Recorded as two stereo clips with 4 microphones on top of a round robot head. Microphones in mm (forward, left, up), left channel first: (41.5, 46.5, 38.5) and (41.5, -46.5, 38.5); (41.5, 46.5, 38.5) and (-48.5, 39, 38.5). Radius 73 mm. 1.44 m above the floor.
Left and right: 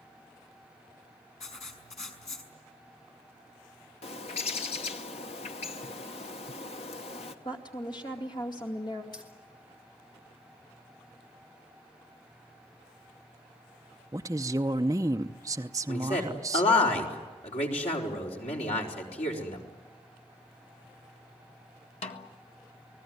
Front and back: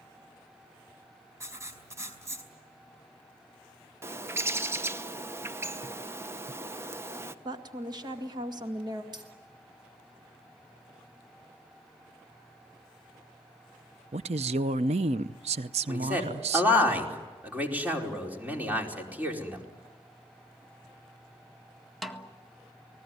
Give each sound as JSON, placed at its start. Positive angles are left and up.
{"t": 1.4, "sound": "writing", "azimuth_deg": 125, "distance_m": 4.5}
{"t": 4.0, "sound": "a bird", "azimuth_deg": 120, "distance_m": 1.1}
{"t": 7.5, "sound": "a woman speaking", "azimuth_deg": 145, "distance_m": 2.0}
{"t": 9.1, "sound": "keys jangling", "azimuth_deg": 145, "distance_m": 3.0}
{"t": 14.1, "sound": "a woman speaking", "azimuth_deg": -155, "distance_m": 0.7}
{"t": 15.9, "sound": "a man speaking", "azimuth_deg": 115, "distance_m": 5.0}
{"t": 22.0, "sound": "a snare drum", "azimuth_deg": 95, "distance_m": 1.8}